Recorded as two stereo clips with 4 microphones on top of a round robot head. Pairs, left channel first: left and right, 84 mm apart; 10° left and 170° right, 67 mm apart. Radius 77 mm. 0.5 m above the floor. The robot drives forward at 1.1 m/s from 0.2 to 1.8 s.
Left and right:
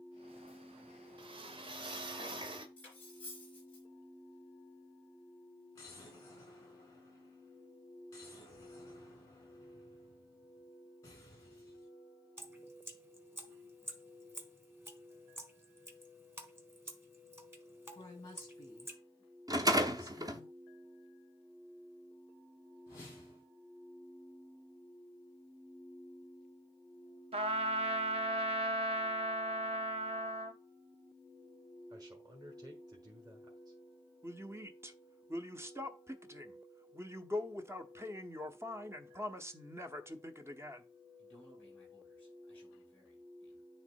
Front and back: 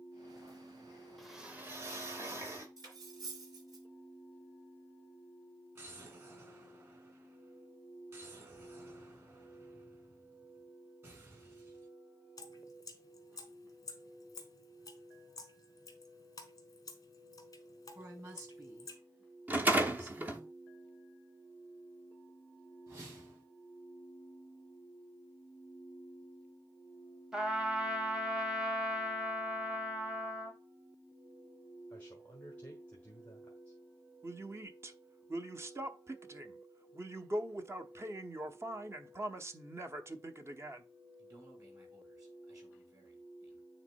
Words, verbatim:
For I must be. I shall undertake to do that. Will you eat? Will you stop picketing? Will you go without paying your fine and promise never to picket again? If you don't obey my orders, I shall be very angry.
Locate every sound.
1.2 s a whoosh: 75° right, 1.1 m; by 2.7 s 115° right, 1.1 m
2.8 s cutlery clinking: 165° left, 4.5 m
5.8 s an explosion: 145° left, 3.5 m
12.4 s dripping: 30° right, 1.5 m
17.9 s a woman speaking: 155° left, 5.5 m
19.5 s a rattle: 115° right, 1.0 m
22.9 s a whoosh: 150° left, 4.5 m
27.3 s a trumpet: 85° right, 0.6 m
31.9 s a man speaking: 55° right, 1.5 m
34.2 s a woman speaking: 140° right, 1.0 m
41.2 s a man speaking: 160° left, 6 m